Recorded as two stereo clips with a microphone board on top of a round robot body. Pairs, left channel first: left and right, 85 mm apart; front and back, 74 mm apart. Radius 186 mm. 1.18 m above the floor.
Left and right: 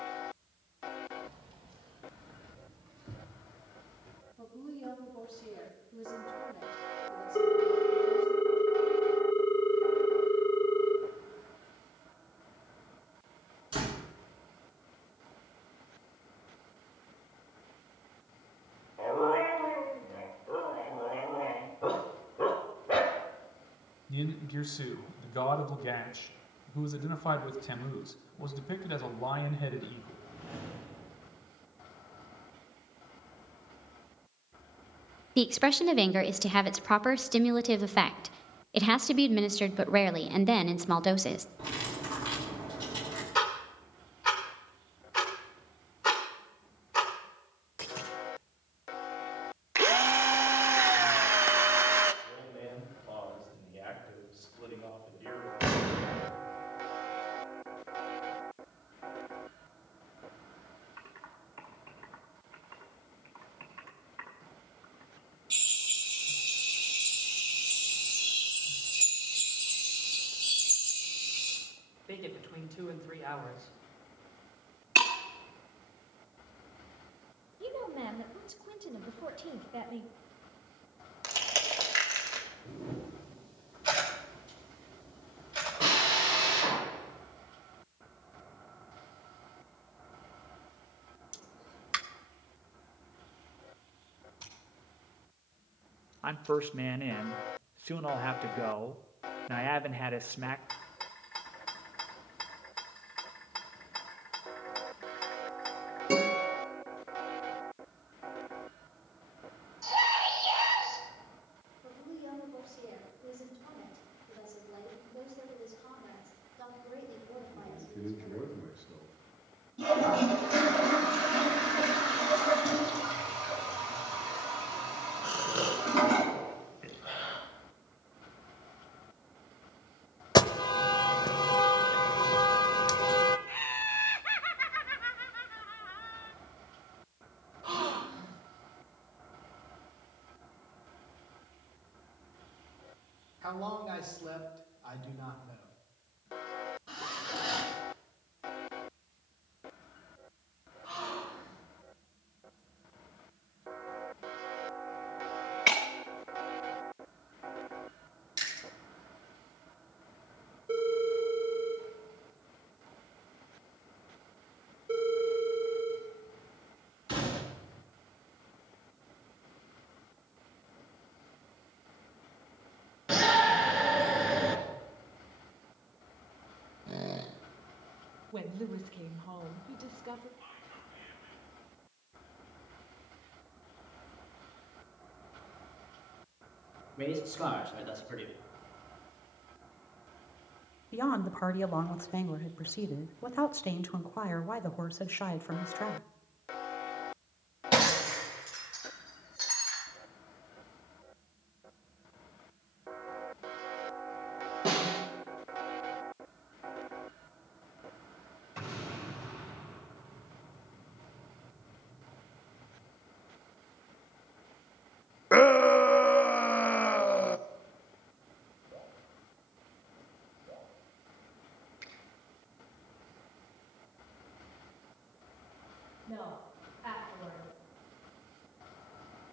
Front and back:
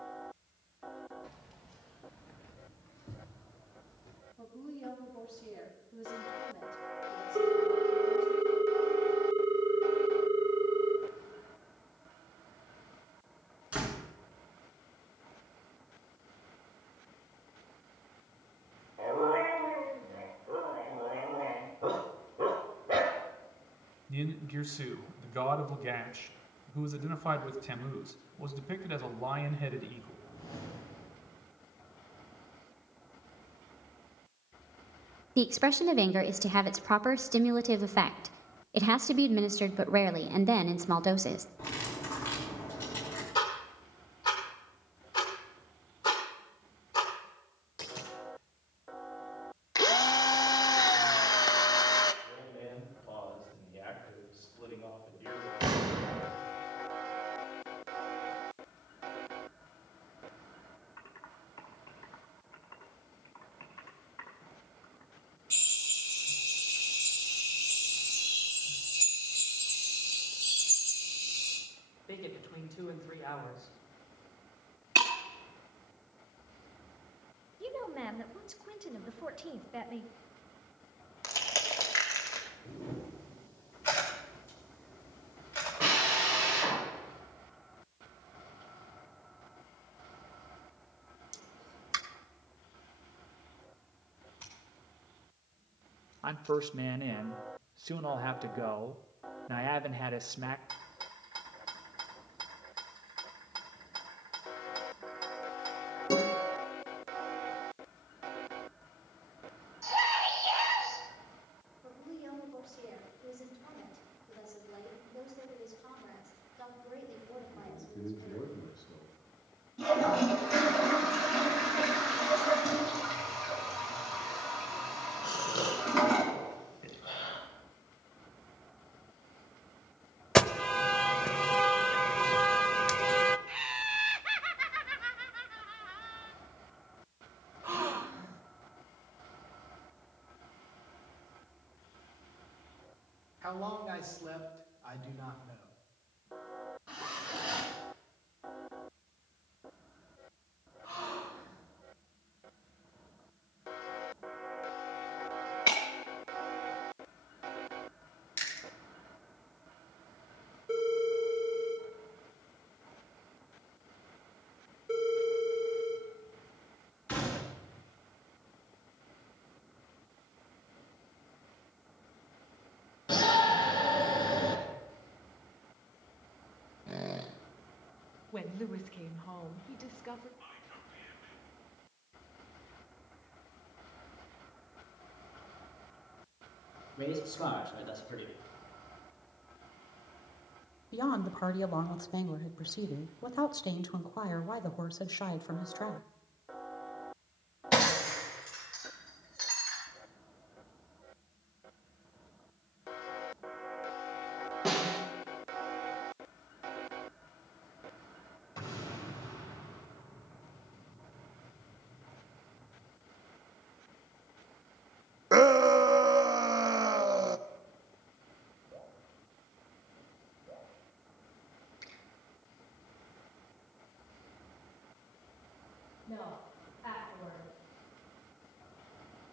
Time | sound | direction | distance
1.2 | keys jangling | 95° right | 1.8 m
4.4 | a woman speaking | 80° right | 8.5 m
7.3 | a ringtone | 150° left | 0.7 m
13.7 | a door slam | 105° right | 1.7 m
19.0 | a dog barking | 170° left | 1.1 m
24.1 | a man speaking | 130° left | 1.2 m
30.2 | a whoosh | 25° right | 5 m
35.4 | a woman speaking | 175° right | 0.6 m
41.6 | cutlery clinking | 55° right | 2.5 m
43.4 | ticking | 10° left | 0.6 m
47.8 | a dropped coin | 30° right | 1.8 m
49.8 | a drill | 30° right | 0.5 m
52.2 | a man speaking | 65° right | 6 m
55.6 | an explosion | 155° right | 1.3 m
61.0 | typing on a keyboard | 40° right | 1.4 m
65.5 | a drill | 55° right | 4 m
72.1 | a man speaking | 40° right | 2.5 m
75.0 | breaking glass | 140° right | 1.1 m
77.6 | a woman speaking | 100° right | 1.0 m
81.2 | crushing | 45° right | 1.8 m
82.7 | a camera shutter | 60° right | 3 m
85.8 | a drill | 115° right | 6 m
91.3 | a pop | 165° right | 0.9 m
94.4 | scissors | 70° right | 1.2 m
96.2 | a man speaking | 155° right | 0.6 m
100.7 | a rattle | 170° left | 0.9 m
106.1 | a guitar | 20° right | 4.5 m
109.8 | a scream | 130° right | 3.5 m
111.8 | a woman speaking | 95° right | 5.5 m
117.4 | a man speaking | 15° right | 3 m
119.8 | a toilet flushing | 85° right | 2.5 m
125.2 | a gasp | 25° right | 2 m
130.3 | an alarm | 80° left | 0.7 m
133.5 | laughter | 115° left | 0.6 m
137.6 | a gasp | 120° right | 0.8 m
143.4 | a man speaking | 125° right | 2 m
146.9 | a zipper | 110° right | 1.6 m
150.8 | a gasp | 55° right | 7.5 m
155.7 | breaking glass | 5° left | 0.8 m
158.4 | chewing | 55° right | 2 m
160.7 | a phone ringing | 95° right | 3 m
167.1 | a gunshot | 70° right | 0.7 m
173.1 | a shout | 10° right | 1.9 m
176.9 | a squeak | 105° right | 1.0 m
178.3 | a woman speaking | 75° right | 1.1 m
180.4 | whispering | 100° right | 5 m
187.0 | a man speaking | 25° right | 3 m
190.9 | a woman speaking | 25° left | 0.7 m
197.7 | breaking glass | 75° right | 6 m
204.7 | a snare drum | 90° right | 3.5 m
208.6 | an explosion | 35° right | 5.5 m
215.3 | a shout | 160° left | 0.6 m
218.7 | dripping | 115° right | 4 m
221.8 | a finger snap | 30° right | 6.5 m
226.1 | a woman speaking | 35° right | 4 m